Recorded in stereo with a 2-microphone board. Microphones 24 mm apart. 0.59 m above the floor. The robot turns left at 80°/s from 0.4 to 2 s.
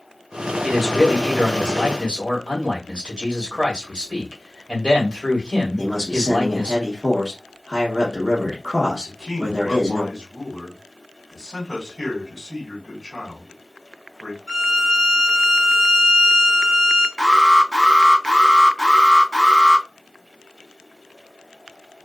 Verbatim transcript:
It is really either of his likeness or unlikeness to Jesus Christ we speak, and then through him they must be his sending likeness. A heavy force higher up the river to cross, the king, where there is no his ruler, has sent us here to see your good child. For it...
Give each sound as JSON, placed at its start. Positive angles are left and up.
{"t": 0.6, "sound": "a man speaking", "azimuth_deg": -140, "distance_m": 1.5}
{"t": 5.8, "sound": "a man speaking", "side_deg": -15, "distance_m": 1.0}
{"t": 9.1, "sound": "a man speaking", "side_deg": 5, "distance_m": 1.8}
{"t": 14.5, "sound": "a violin", "side_deg": -15, "distance_m": 1.5}
{"t": 17.2, "sound": "an alarm", "side_deg": 30, "distance_m": 1.7}